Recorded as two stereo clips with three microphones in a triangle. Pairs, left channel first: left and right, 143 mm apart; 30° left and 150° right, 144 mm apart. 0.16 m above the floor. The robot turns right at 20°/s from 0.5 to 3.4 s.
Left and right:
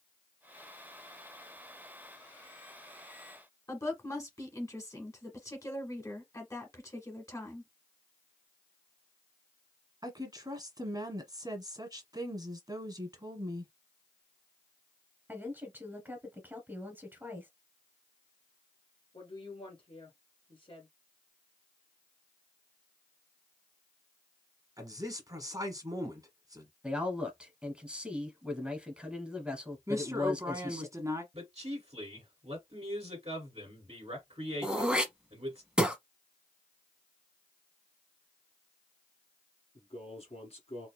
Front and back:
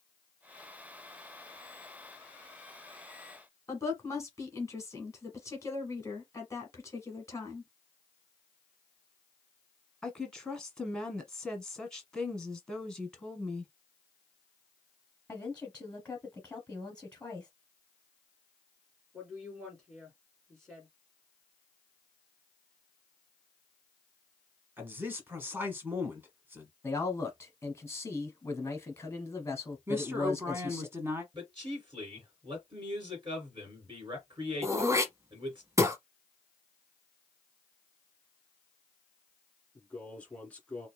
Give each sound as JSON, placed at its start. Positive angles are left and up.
{"t": 3.7, "sound": "a woman speaking", "azimuth_deg": 60, "distance_m": 1.4}
{"t": 10.0, "sound": "a woman speaking", "azimuth_deg": -55, "distance_m": 1.2}
{"t": 15.3, "sound": "a woman speaking", "azimuth_deg": -35, "distance_m": 1.2}
{"t": 19.1, "sound": "a woman speaking", "azimuth_deg": 115, "distance_m": 1.9}
{"t": 24.8, "sound": "a man speaking", "azimuth_deg": -95, "distance_m": 1.4}
{"t": 26.8, "sound": "a man speaking", "azimuth_deg": -15, "distance_m": 1.1}
{"t": 29.9, "sound": "a woman speaking", "azimuth_deg": -110, "distance_m": 1.1}
{"t": 31.3, "sound": "a man speaking", "azimuth_deg": -115, "distance_m": 2.0}
{"t": 34.6, "sound": "throat clearing", "azimuth_deg": -165, "distance_m": 0.8}
{"t": 39.8, "sound": "a man speaking", "azimuth_deg": 105, "distance_m": 1.8}